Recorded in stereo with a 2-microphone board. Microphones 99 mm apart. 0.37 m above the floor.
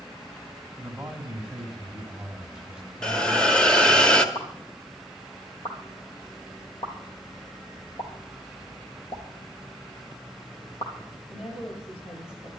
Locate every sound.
0.8 s a man speaking: 5° right (ahead or behind), 3 m
3.0 s a hiss: 10° left (ahead or behind), 1.3 m
4.3 s a pop: 70° left (ahead or behind), 3.5 m
11.3 s a woman speaking: 80° left, 10 m